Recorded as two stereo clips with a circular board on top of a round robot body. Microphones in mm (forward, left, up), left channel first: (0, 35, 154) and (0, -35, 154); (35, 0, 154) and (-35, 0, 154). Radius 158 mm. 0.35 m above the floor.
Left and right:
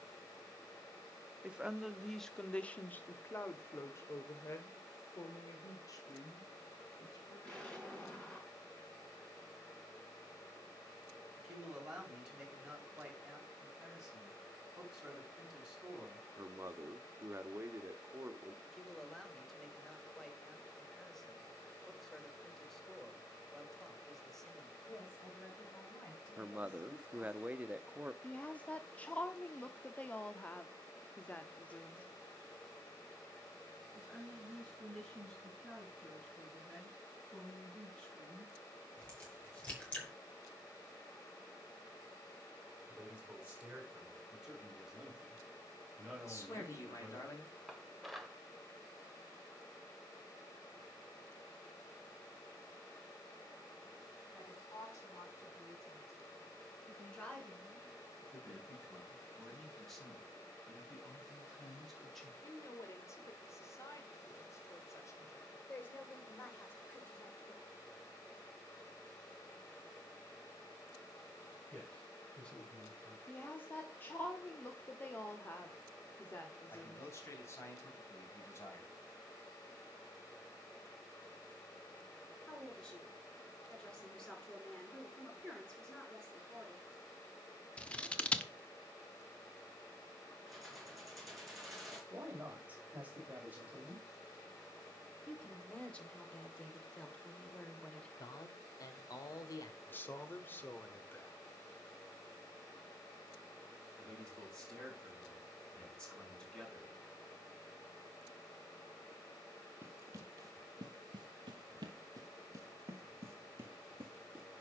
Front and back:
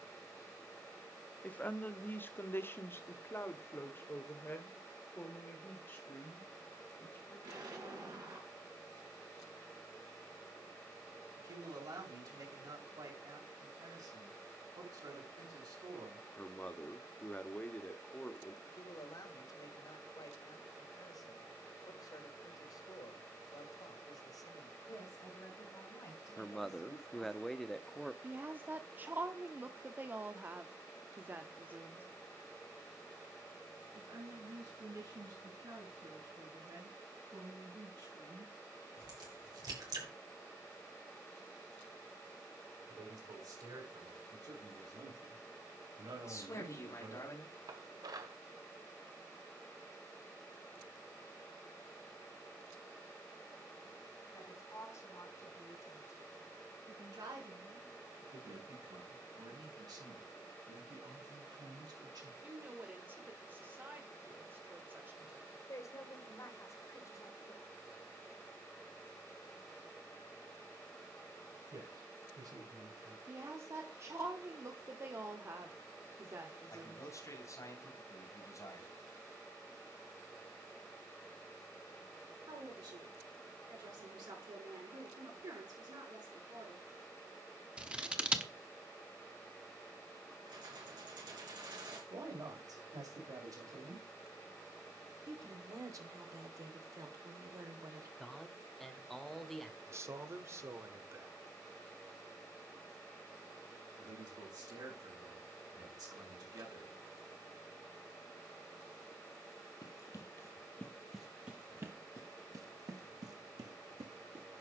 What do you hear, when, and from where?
1.4 s a woman speaking: 40° right, 1.1 m; by 7.3 s 60° left, 3.5 m
7.4 s an explosion: 160° left, 6 m
11.4 s a man speaking: 170° right, 5 m
16.4 s a man speaking: 55° right, 1.3 m
18.6 s a man speaking: 5° left, 2 m
24.9 s a woman speaking: 45° left, 4 m
26.4 s a man speaking: 80° right, 0.8 m
28.2 s a woman speaking: 140° left, 1.0 m
33.9 s a woman speaking: 170° left, 6 m
39.0 s a crack: 160° left, 5.5 m
42.9 s a man speaking: 165° right, 5.5 m
44.3 s a man speaking: 175° right, 4 m
46.2 s a man speaking: 50° left, 5 m
47.7 s dishes clattering: straight behind, 1.6 m
54.3 s a woman speaking: 50° left, 5.5 m
56.9 s a woman speaking: 165° left, 5.5 m
58.2 s a man speaking: 175° left, 4.5 m
62.4 s a woman speaking: 125° left, 2.5 m
65.7 s a woman speaking: 35° left, 2.5 m
71.7 s a man speaking: 160° left, 3.5 m
73.3 s a woman speaking: 145° left, 1.8 m
76.7 s a man speaking: 40° left, 3 m
82.5 s a woman speaking: 170° left, 6 m
87.8 s scissors: 130° left, 1.4 m
90.5 s keys jangling: 175° left, 4.5 m
92.1 s a man speaking: 155° right, 2.5 m
95.3 s a woman speaking: 160° left, 2 m
98.2 s a man speaking: 85° left, 1.8 m
99.9 s a man speaking: 145° left, 1.4 m
104.0 s a man speaking: 170° left, 6 m
109.8 s running footsteps: 35° right, 1.0 m; by 114.6 s 155° right, 2.5 m